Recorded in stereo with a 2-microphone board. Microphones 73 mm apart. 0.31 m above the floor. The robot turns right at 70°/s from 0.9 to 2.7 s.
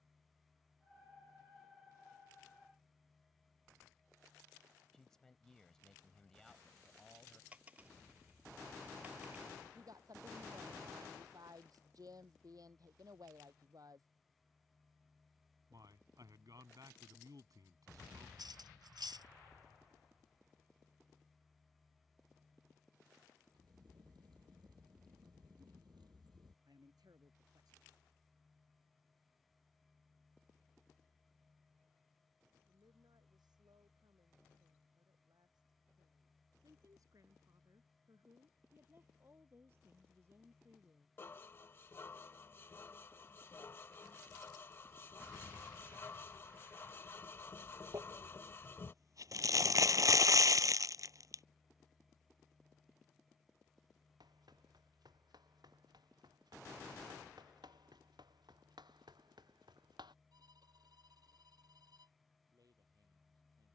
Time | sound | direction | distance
4.9 | a man speaking | 5° left (ahead or behind) | ?
7.5 | a dropped coin | 20° right (ahead or behind) | ?
9.8 | a woman speaking | 55° right (ahead or behind) | ?
15.7 | a man speaking | 60° right (ahead or behind) | ?
18.4 | cutlery clinking | 70° right (ahead or behind) | ?
23.5 | a crack | 75° right (ahead or behind) | ?
26.6 | a man speaking | 65° right (ahead or behind) | ?
32.7 | a woman speaking | 70° right (ahead or behind) | ?
36.6 | a woman speaking | 55° right (ahead or behind) | ?
38.7 | a woman speaking | 35° right (ahead or behind) | ?
41.2 | dishes clattering | 35° left (ahead or behind) | ?
47.9 | crumpling | 50° right (ahead or behind) | ?
54.2 | running footsteps | 70° right (ahead or behind) | ?
60.3 | a violin | 65° right (ahead or behind) | ?
62.5 | a man speaking | 60° right (ahead or behind) | ?